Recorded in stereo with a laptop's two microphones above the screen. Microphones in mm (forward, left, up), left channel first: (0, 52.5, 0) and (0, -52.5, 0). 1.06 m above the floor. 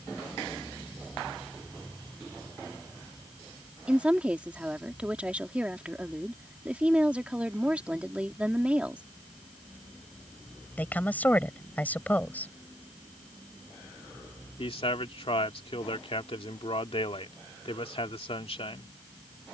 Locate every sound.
3.9 s a woman speaking: 10° right (ahead or behind)
10.8 s a woman speaking: 15° left (ahead or behind)
14.6 s a man speaking: 65° left (ahead or behind)